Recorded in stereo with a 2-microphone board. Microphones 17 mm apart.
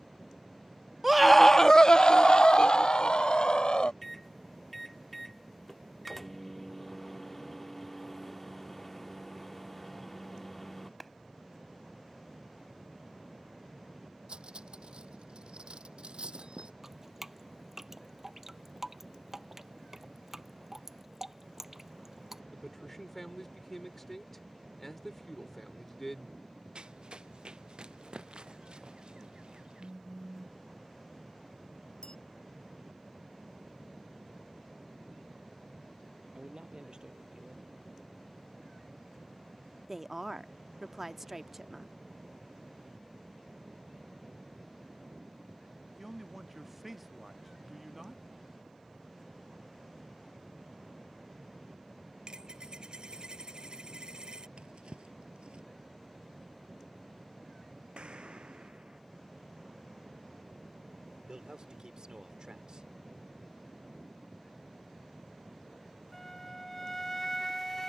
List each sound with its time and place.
1.0 s a scream: 15° right (ahead or behind); by 3.9 s 70° left (ahead or behind)
4.0 s a microwave: 15° left (ahead or behind)
11.0 s a clap: 10° left (ahead or behind)
14.3 s cutlery clinking: 65° right (ahead or behind)
16.8 s dripping: 25° right (ahead or behind)
22.5 s a man speaking: 20° left (ahead or behind)
26.8 s running footsteps: 55° right (ahead or behind)
29.8 s a phone buzzing: 20° right (ahead or behind)
32.0 s a bell: 50° left (ahead or behind)
36.3 s a man speaking: 50° right (ahead or behind)
39.9 s a woman speaking: 20° right (ahead or behind)
46.0 s a man speaking: 10° right (ahead or behind)
52.3 s a dropped coin: 55° right (ahead or behind)
54.6 s a drawer: 85° right
58.0 s an explosion: 70° right (ahead or behind)
61.3 s a man speaking: 50° right (ahead or behind)
66.1 s a flute: 25° left (ahead or behind)